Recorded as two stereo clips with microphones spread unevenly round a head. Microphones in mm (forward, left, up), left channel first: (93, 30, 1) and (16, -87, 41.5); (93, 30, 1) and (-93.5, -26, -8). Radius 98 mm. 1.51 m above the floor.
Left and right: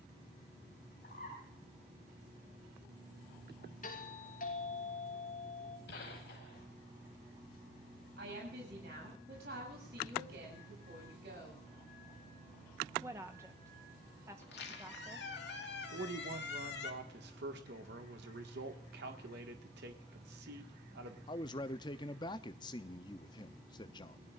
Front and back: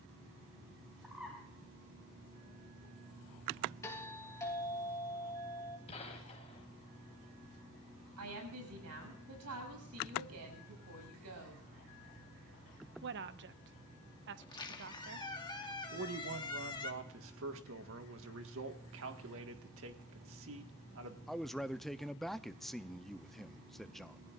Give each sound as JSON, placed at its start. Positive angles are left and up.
{"t": 1.0, "sound": "a bird", "azimuth_deg": 110, "distance_m": 9.5}
{"t": 3.8, "sound": "a doorbell", "azimuth_deg": 95, "distance_m": 3.0}
{"t": 5.9, "sound": "a gunshot", "azimuth_deg": 75, "distance_m": 3.5}
{"t": 8.2, "sound": "a woman speaking", "azimuth_deg": -155, "distance_m": 8.0}
{"t": 13.0, "sound": "a woman speaking", "azimuth_deg": 170, "distance_m": 0.9}
{"t": 14.4, "sound": "a squeak", "azimuth_deg": 80, "distance_m": 1.4}
{"t": 15.9, "sound": "a man speaking", "azimuth_deg": -140, "distance_m": 1.8}
{"t": 21.3, "sound": "a man speaking", "azimuth_deg": 105, "distance_m": 0.6}